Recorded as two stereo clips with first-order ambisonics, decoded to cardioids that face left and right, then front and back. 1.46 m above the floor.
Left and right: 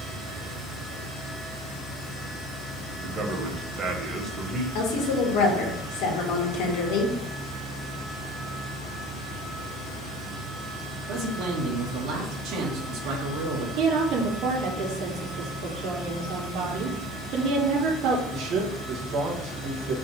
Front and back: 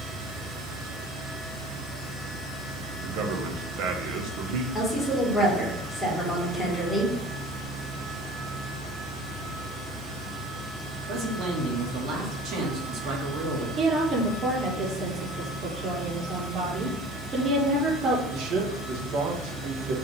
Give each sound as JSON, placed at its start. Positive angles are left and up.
{"t": 3.0, "sound": "a man speaking", "azimuth_deg": -155, "distance_m": 1.3}
{"t": 4.8, "sound": "a woman speaking", "azimuth_deg": 90, "distance_m": 2.0}
{"t": 11.1, "sound": "a man speaking", "azimuth_deg": -135, "distance_m": 2.0}
{"t": 13.8, "sound": "a woman speaking", "azimuth_deg": -135, "distance_m": 3.0}
{"t": 18.3, "sound": "a man speaking", "azimuth_deg": -140, "distance_m": 1.6}